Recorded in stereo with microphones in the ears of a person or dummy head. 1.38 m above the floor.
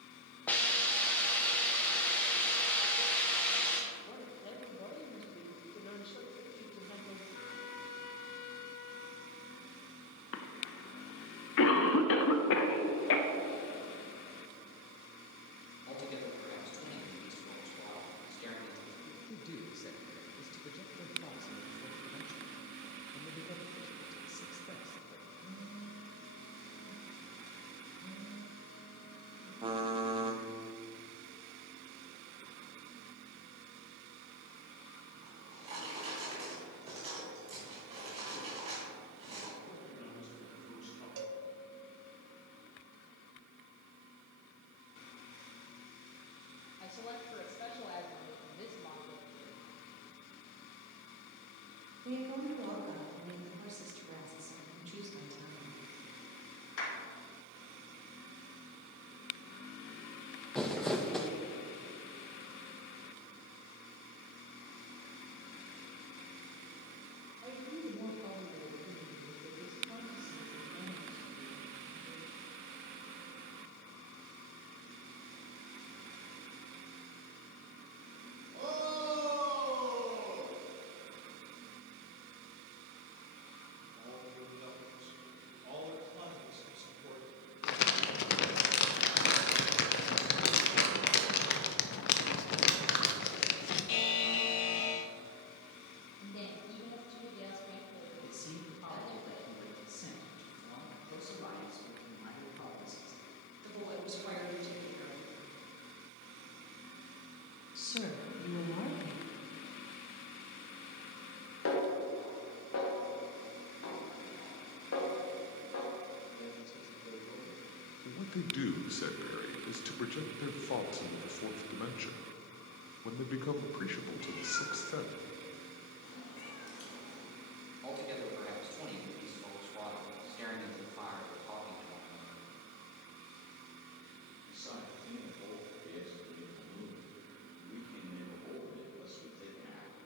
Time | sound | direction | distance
0.5 | a hiss | 10° left (ahead or behind) | 1.0 m
4.0 | a woman speaking | 30° left (ahead or behind) | 1.1 m
7.3 | a trumpet | 50° left (ahead or behind) | 0.7 m
10.3 | a cough | 65° left (ahead or behind) | 0.7 m
15.9 | a man speaking | 50° left (ahead or behind) | 3 m
19.1 | a man speaking | 15° left (ahead or behind) | 0.8 m
25.3 | a phone buzzing | 25° left (ahead or behind) | 2.5 m
29.6 | typing on a keyboard | 25° right (ahead or behind) | 0.6 m
35.2 | a drawer | 30° right (ahead or behind) | 3 m
39.6 | a man speaking | 40° left (ahead or behind) | 1.7 m
41.2 | a cowbell | 65° right (ahead or behind) | 1.3 m
46.8 | a woman speaking | 30° left (ahead or behind) | 0.8 m
52.0 | a woman speaking | 35° right (ahead or behind) | 1.7 m
56.8 | a clap | 80° left | 3 m
60.5 | crumpling | centre (ahead or behind) | 0.8 m
67.4 | a woman speaking | 20° right (ahead or behind) | 1.1 m
78.5 | a shout | 40° right (ahead or behind) | 1.6 m
84.0 | a man speaking | 35° right (ahead or behind) | 1.8 m
87.6 | crumpling | 55° left (ahead or behind) | 0.5 m
93.9 | a buzzer | 60° left (ahead or behind) | 0.6 m
96.2 | a woman speaking | 50° left (ahead or behind) | 2 m
98.2 | a man speaking | 80° left | 1.4 m
103.6 | a woman speaking | 85° right | 2.5 m
107.8 | a woman speaking | 45° left (ahead or behind) | 0.9 m
111.7 | a snare drum | 65° left (ahead or behind) | 1.3 m
116.3 | a man speaking | 60° left (ahead or behind) | 1.6 m
118.0 | a man speaking | 65° left (ahead or behind) | 0.6 m
124.1 | a cat meowing | 65° left (ahead or behind) | 1.4 m
127.8 | a man speaking | 5° right (ahead or behind) | 2.5 m
134.4 | a man speaking | centre (ahead or behind) | 3 m